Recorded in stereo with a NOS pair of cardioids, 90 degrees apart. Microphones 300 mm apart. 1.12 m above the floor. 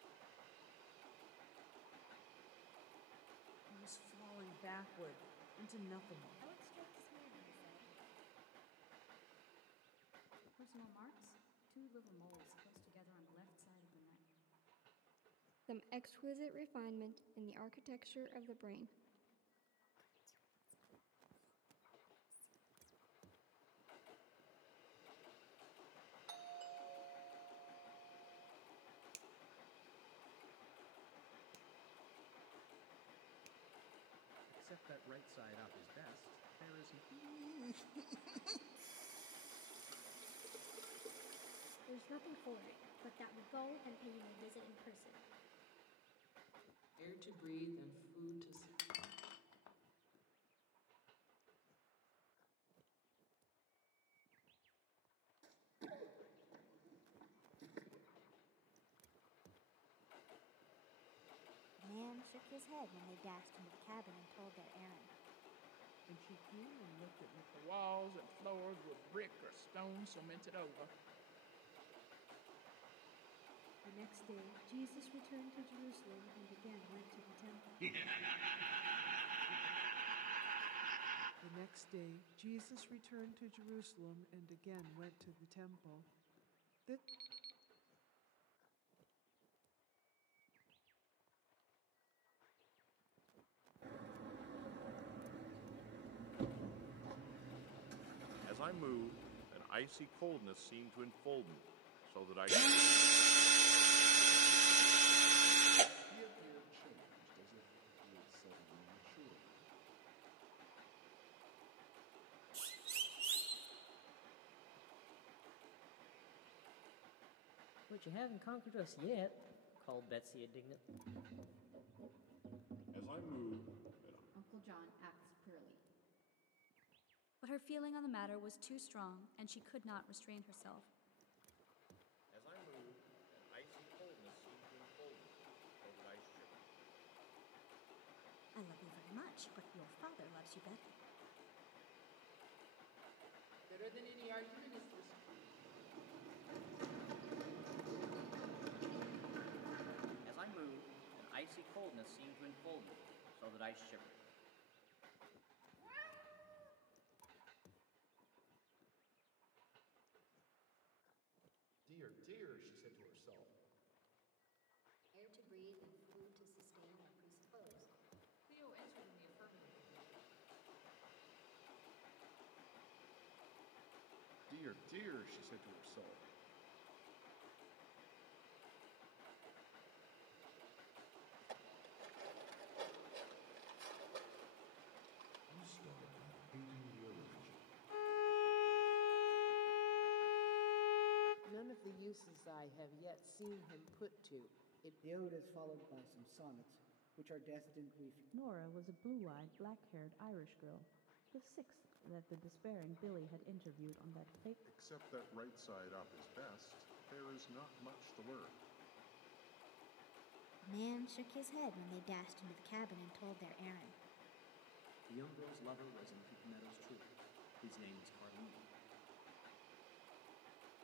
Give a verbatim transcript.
He was falling backward into nothing. I would strike this man, he said. Personal marks? Two little moles close together on the left side of the neck. Some exquisite refinement in the architecture of the brain. Except that right side up is best. There isn't. There's nothing for it, but that we go and pay you a visit in person. Air to breathe and food to see. The man shook his head when they dashed into the cabin and told their errand. And she came and looked at if the walls and floors were brick or stone cemented over. The next day, Jesus returned to Jerusalem and again went to the temple. The next day, Jesus returned to Jerusalem and again went to the temple. The As I moved, an icy coldness seemed to enfold me, so that I... He appeared changed, as if he had suddenly matured. But you haven't conquered us yet, called Betsy indignant. As I moved... Uncle John acts purely. But her feeling on the matter was too strong, and she could not restrain herself. As I moved, an icy coldness seemed to enfold me, so that I shook. I love you very much, but your father loves you better. Better than any argument is this. As I moved, an icy coldness seemed to enfold me, so that I shivered. Dear, dear, she said to herself. Air to breathe and food to sustain, I presuppose. Theo answered in the affirmative. Dear, dear, she said to herself. You started hating your religion. None of the uses I have yet seen him put to it. The ode is followed by some sonnets, which are destined to be... Nora was a blue-eyed, black-haired Irish girl, the sixth that the despairing Billy had interviewed on that fake... Except that right side up is best, there is not much to learn. The man shook his head when they dashed into the cabin and told their errand. The young girl's lover was in Creek Meadows, too. His name was Carlene.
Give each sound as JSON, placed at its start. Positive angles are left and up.
{"t": 3.7, "sound": "a woman speaking", "azimuth_deg": 10, "distance_m": 1.3}
{"t": 6.4, "sound": "a woman speaking", "azimuth_deg": -65, "distance_m": 3.0}
{"t": 10.6, "sound": "a woman speaking", "azimuth_deg": 60, "distance_m": 1.8}
{"t": 15.7, "sound": "a woman speaking", "azimuth_deg": -30, "distance_m": 0.5}
{"t": 20.0, "sound": "whispering", "azimuth_deg": 15, "distance_m": 0.7}
{"t": 26.3, "sound": "a doorbell", "azimuth_deg": -55, "distance_m": 3.0}
{"t": 29.1, "sound": "a finger snap", "azimuth_deg": -35, "distance_m": 0.8}
{"t": 34.5, "sound": "a man speaking", "azimuth_deg": -60, "distance_m": 0.8}
{"t": 37.1, "sound": "laughter", "azimuth_deg": 0, "distance_m": 1.2}
{"t": 38.8, "sound": "a running tap", "azimuth_deg": -15, "distance_m": 1.7}
{"t": 41.9, "sound": "a woman speaking", "azimuth_deg": 40, "distance_m": 1.7}
{"t": 47.0, "sound": "a woman speaking", "azimuth_deg": 65, "distance_m": 2.5}
{"t": 48.8, "sound": "dishes clattering", "azimuth_deg": 70, "distance_m": 0.6}
{"t": 55.4, "sound": "running footsteps", "azimuth_deg": -40, "distance_m": 3.5}
{"t": 61.8, "sound": "a woman speaking", "azimuth_deg": -5, "distance_m": 0.8}
{"t": 66.1, "sound": "a woman speaking", "azimuth_deg": 50, "distance_m": 0.7}
{"t": 67.5, "sound": "a woman speaking", "azimuth_deg": -35, "distance_m": 0.9}
{"t": 73.8, "sound": "a woman speaking", "azimuth_deg": -35, "distance_m": 2.5}
{"t": 77.8, "sound": "laughter", "azimuth_deg": -30, "distance_m": 1.1}
{"t": 81.4, "sound": "a woman speaking", "azimuth_deg": -60, "distance_m": 0.6}
{"t": 87.1, "sound": "an alarm clock", "azimuth_deg": -30, "distance_m": 0.7}
{"t": 93.8, "sound": "a door slam", "azimuth_deg": -35, "distance_m": 1.5}
{"t": 98.5, "sound": "a man speaking", "azimuth_deg": -60, "distance_m": 0.6}
{"t": 102.5, "sound": "a drill", "azimuth_deg": -25, "distance_m": 1.0}
{"t": 106.1, "sound": "a man speaking", "azimuth_deg": -60, "distance_m": 2.0}
{"t": 112.5, "sound": "a siren", "azimuth_deg": -45, "distance_m": 3.0}
{"t": 117.9, "sound": "a man speaking", "azimuth_deg": 65, "distance_m": 0.6}
{"t": 120.9, "sound": "tapping", "azimuth_deg": -30, "distance_m": 1.1}
{"t": 122.9, "sound": "a man speaking", "azimuth_deg": 25, "distance_m": 1.7}
{"t": 124.3, "sound": "a woman speaking", "azimuth_deg": -45, "distance_m": 1.4}
{"t": 127.4, "sound": "a woman speaking", "azimuth_deg": 60, "distance_m": 0.7}
{"t": 132.3, "sound": "a man speaking", "azimuth_deg": 40, "distance_m": 2.0}
{"t": 138.6, "sound": "a woman speaking", "azimuth_deg": 55, "distance_m": 1.1}
{"t": 143.7, "sound": "a woman speaking", "azimuth_deg": -35, "distance_m": 3.0}
{"t": 145.3, "sound": "running footsteps", "azimuth_deg": -65, "distance_m": 3.5}
{"t": 150.2, "sound": "a man speaking", "azimuth_deg": -55, "distance_m": 1.7}
{"t": 155.8, "sound": "a cat meowing", "azimuth_deg": -15, "distance_m": 2.5}
{"t": 161.9, "sound": "a man speaking", "azimuth_deg": -65, "distance_m": 3.5}
{"t": 165.1, "sound": "a woman speaking", "azimuth_deg": -55, "distance_m": 3.5}
{"t": 168.5, "sound": "a woman speaking", "azimuth_deg": 65, "distance_m": 2.5}
{"t": 174.5, "sound": "a man speaking", "azimuth_deg": -40, "distance_m": 1.5}
{"t": 181.4, "sound": "dishes clattering", "azimuth_deg": -40, "distance_m": 3.0}
{"t": 185.5, "sound": "a man speaking", "azimuth_deg": -25, "distance_m": 3.0}
{"t": 187.9, "sound": "a violin", "azimuth_deg": 60, "distance_m": 0.5}
{"t": 191.4, "sound": "a woman speaking", "azimuth_deg": 15, "distance_m": 1.0}
{"t": 195.0, "sound": "a man speaking", "azimuth_deg": -25, "distance_m": 1.1}
{"t": 198.3, "sound": "a woman speaking", "azimuth_deg": -70, "distance_m": 0.6}
{"t": 204.7, "sound": "a man speaking", "azimuth_deg": 15, "distance_m": 1.4}
{"t": 210.6, "sound": "a woman speaking", "azimuth_deg": 35, "distance_m": 0.7}
{"t": 215.1, "sound": "a man speaking", "azimuth_deg": 55, "distance_m": 1.6}